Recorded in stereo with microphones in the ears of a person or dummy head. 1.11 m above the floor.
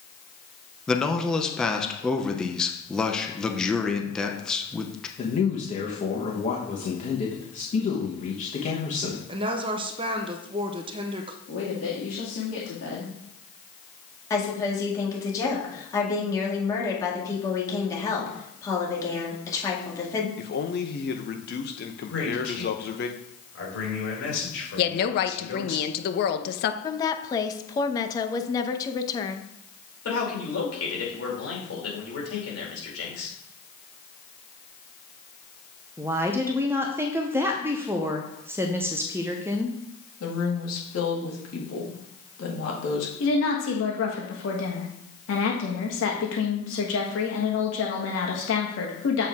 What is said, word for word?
The Nautilus passed over these lush, luxuriant depths with... The news, therefore, of what was intended speedily reached the garrison. And as our span athwart a tender... Wait a bit, you shall soon get to bed. I suppose you think it's a joke, our being nearly murdered by the people we came to help, Paula began, a trifle defensive. If only he had reduced and compared his observation... I bring you a message from... He had no right to bring me into the world to suffer. From that place, poor Meta was never to return. But how can you locate it if you were blindfolded when you were taken there, Mister Jenks? Why did we not think of that before? Said Missus Peterkin. The room was filled with people, but not those... You did not see Lord Rufford before dinner, and at dinner sat between Sir Geoffrey and an old gentleman out of Stamford, who died.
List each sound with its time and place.
0.9 s a man speaking: 5° left (ahead or behind), 0.5 m
5.2 s a man speaking: 35° left (ahead or behind), 1.1 m
9.3 s a woman speaking: 25° right (ahead or behind), 0.7 m
11.5 s a woman speaking: 70° left (ahead or behind), 1.9 m
14.3 s a woman speaking: 25° left (ahead or behind), 2 m
20.4 s a man speaking: 50° left (ahead or behind), 0.8 m
22.1 s a man speaking: 85° left, 4 m
24.8 s a woman speaking: 60° left (ahead or behind), 0.7 m
26.8 s a woman speaking: 25° left (ahead or behind), 0.7 m
30.1 s a man speaking: 70° left (ahead or behind), 2.5 m
36.0 s a woman speaking: 15° right (ahead or behind), 0.6 m
40.2 s a woman speaking: 75° left (ahead or behind), 2 m
43.2 s a woman speaking: 65° left (ahead or behind), 1.5 m